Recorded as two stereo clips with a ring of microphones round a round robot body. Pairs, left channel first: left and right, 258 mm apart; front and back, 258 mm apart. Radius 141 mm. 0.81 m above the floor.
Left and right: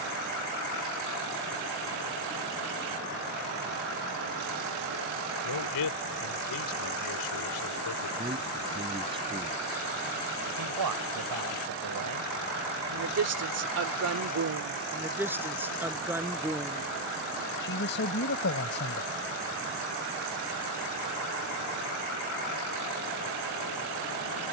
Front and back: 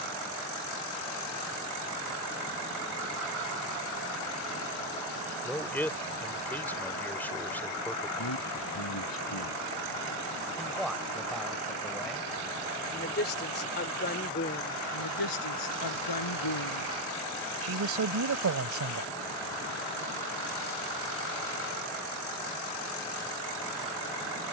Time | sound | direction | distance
5.4 | a man speaking | 85° left | ?
8.2 | a man speaking | 20° right | ?
10.6 | a man speaking | 90° right | ?
12.9 | a woman speaking | 60° right | ?
14.9 | a woman speaking | 5° right | ?
17.6 | a man speaking | 145° left | ?